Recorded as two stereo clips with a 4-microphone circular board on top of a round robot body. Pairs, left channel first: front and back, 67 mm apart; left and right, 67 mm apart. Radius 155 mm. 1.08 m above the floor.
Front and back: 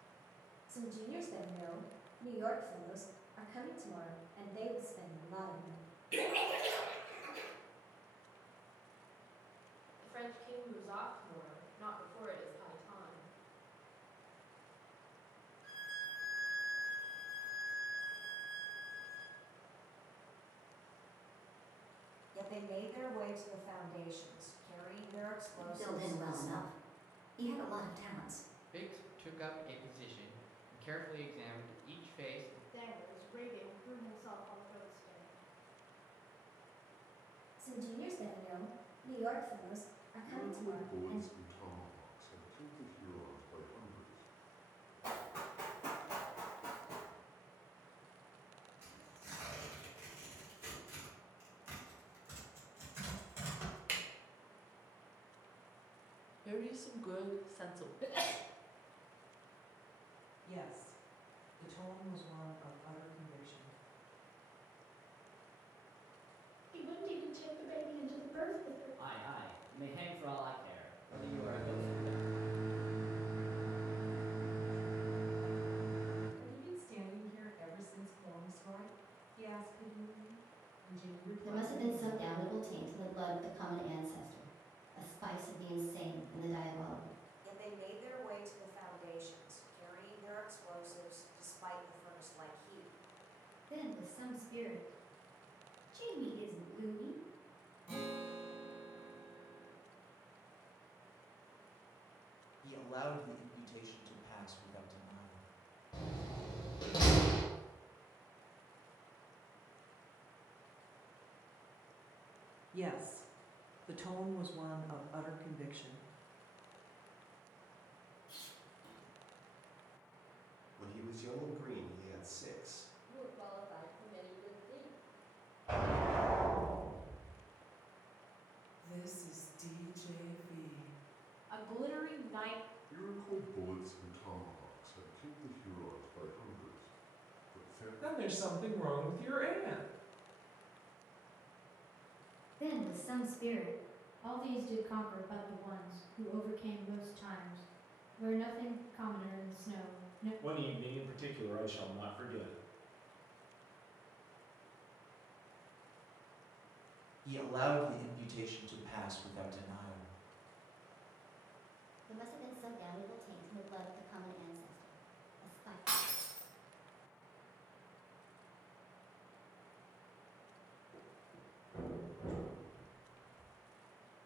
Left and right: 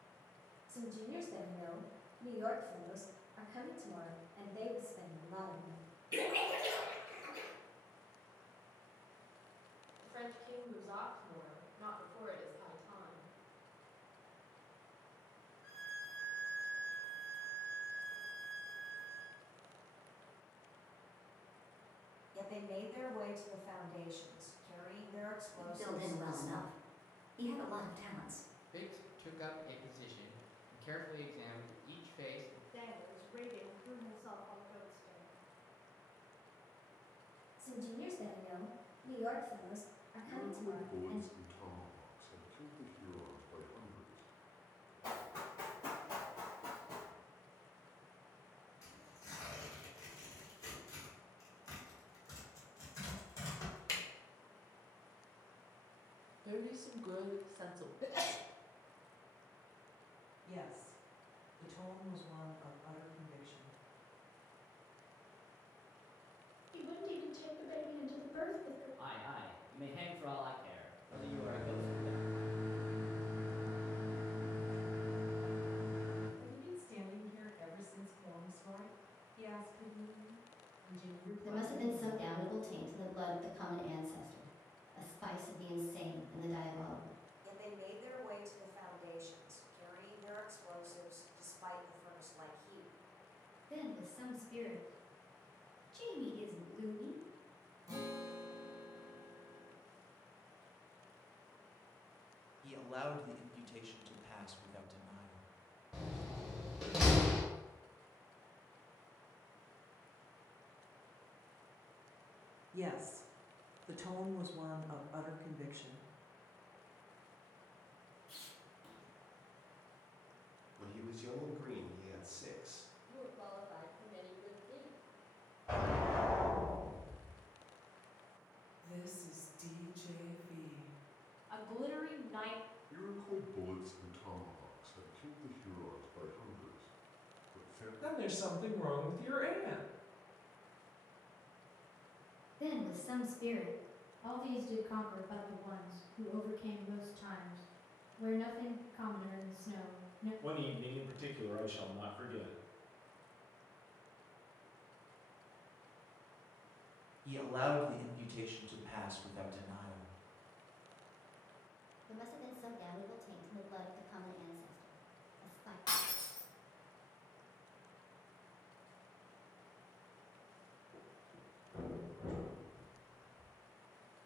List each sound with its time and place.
0.7 s a woman speaking: 140° right, 0.7 m
6.1 s a splash: 120° right, 1.3 m
10.0 s a woman speaking: 115° right, 0.8 m
15.6 s a violin: 85° left, 1.3 m
22.3 s a woman speaking: 170° left, 1.7 m
25.6 s a woman speaking: 145° right, 0.9 m
28.7 s a man speaking: 110° left, 0.7 m
32.7 s a woman speaking: 35° left, 0.7 m
37.6 s a woman speaking: 145° left, 1.1 m
40.3 s a man speaking: 35° left, 0.6 m
45.0 s running footsteps: 130° left, 1.6 m; by 47.1 s 55° left, 1.1 m
48.8 s tearing paper: 125° left, 1.2 m
53.9 s a camera shutter: 120° left, 1.0 m
56.5 s a woman speaking: 85° right, 0.5 m
58.0 s a sneeze: 60° left, 0.6 m
60.4 s a woman speaking: 175° left, 1.4 m
66.7 s a woman speaking: 120° left, 1.3 m
69.0 s a man speaking: 165° right, 0.6 m
71.1 s a microwave: 150° left, 1.1 m
76.4 s a woman speaking: 155° left, 1.5 m
81.4 s a woman speaking: 170° left, 1.7 m
87.4 s a woman speaking: 130° right, 0.8 m
93.7 s a woman speaking: 175° left, 1.2 m
97.9 s a guitar: 110° right, 1.2 m
102.6 s a man speaking: straight ahead, 0.6 m
105.9 s a door slam: 5° right, 0.5 m
112.7 s a woman speaking: 120° right, 0.6 m
118.3 s a squeak: straight ahead, 0.6 m
120.8 s a man speaking: 165° right, 0.9 m
123.1 s a woman speaking: 175° left, 1.6 m
125.7 s an explosion: 165° left, 1.5 m
128.8 s a woman speaking: 10° right, 0.8 m
131.5 s a woman speaking: 170° right, 1.5 m
132.9 s a man speaking: 10° left, 0.9 m
138.0 s a woman speaking: 110° left, 0.9 m
142.6 s a woman speaking: 60° left, 0.8 m
144.2 s a woman speaking: 105° left, 1.5 m
150.4 s a man speaking: 145° right, 1.1 m
157.2 s a man speaking: 150° right, 0.7 m
162.1 s a woman speaking: 130° left, 0.8 m
165.9 s breaking glass: 105° left, 0.8 m
170.9 s a thud: 5° right, 1.1 m